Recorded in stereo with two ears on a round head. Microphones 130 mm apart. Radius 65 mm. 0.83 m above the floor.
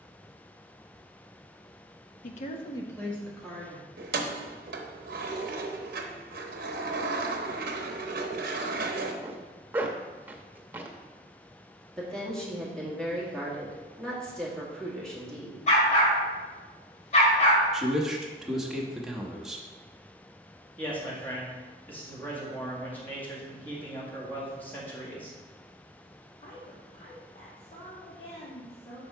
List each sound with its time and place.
2.2 s a woman speaking: 55° left (ahead or behind), 0.7 m; by 3.9 s 5° right (ahead or behind), 1.8 m
4.0 s keys jangling: 65° right (ahead or behind), 0.7 m
9.2 s a zipper: 15° right (ahead or behind), 0.6 m
12.0 s a woman speaking: 5° left (ahead or behind), 1.7 m
15.7 s a dog barking: 50° left (ahead or behind), 1.7 m
17.7 s a man speaking: 5° right (ahead or behind), 1.0 m
20.8 s a man speaking: 10° left (ahead or behind), 1.9 m
26.4 s a woman speaking: 45° left (ahead or behind), 1.2 m